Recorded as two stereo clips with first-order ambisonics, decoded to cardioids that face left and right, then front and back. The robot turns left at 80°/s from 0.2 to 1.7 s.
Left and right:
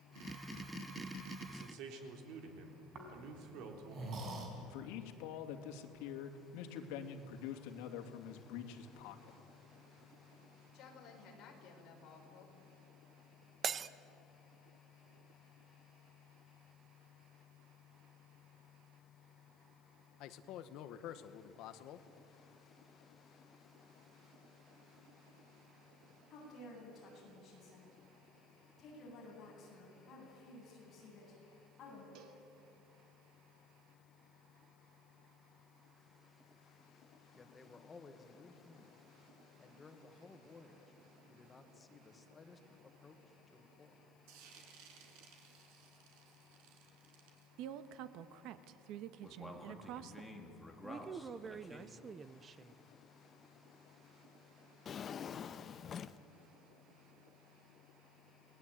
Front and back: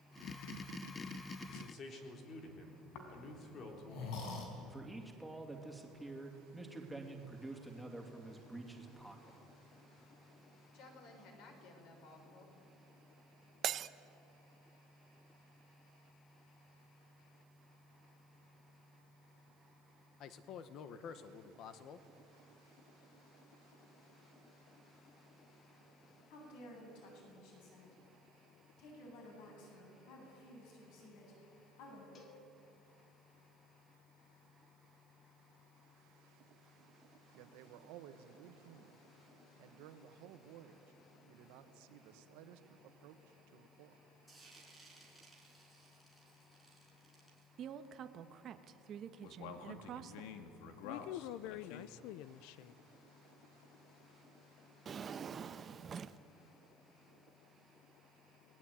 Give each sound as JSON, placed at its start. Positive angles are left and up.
{"t": 1.5, "sound": "a man speaking", "azimuth_deg": -40, "distance_m": 4.0}
{"t": 3.0, "sound": "snoring", "azimuth_deg": -35, "distance_m": 4.5}
{"t": 4.5, "sound": "a man speaking", "azimuth_deg": 90, "distance_m": 3.0}
{"t": 10.7, "sound": "a woman speaking", "azimuth_deg": 35, "distance_m": 5.0}
{"t": 13.6, "sound": "breaking glass", "azimuth_deg": -140, "distance_m": 0.6}
{"t": 20.2, "sound": "a man speaking", "azimuth_deg": 50, "distance_m": 1.5}
{"t": 26.3, "sound": "a woman speaking", "azimuth_deg": 25, "distance_m": 9.5}
{"t": 32.1, "sound": "a cowbell", "azimuth_deg": -60, "distance_m": 2.5}
{"t": 37.3, "sound": "a man speaking", "azimuth_deg": 165, "distance_m": 1.7}
{"t": 44.3, "sound": "frying", "azimuth_deg": -90, "distance_m": 4.5}
{"t": 47.6, "sound": "a woman speaking", "azimuth_deg": -125, "distance_m": 1.5}
{"t": 49.2, "sound": "a man speaking", "azimuth_deg": 0, "distance_m": 2.5}
{"t": 50.8, "sound": "a woman speaking", "azimuth_deg": -25, "distance_m": 0.7}
{"t": 54.9, "sound": "a drawer", "azimuth_deg": 135, "distance_m": 0.6}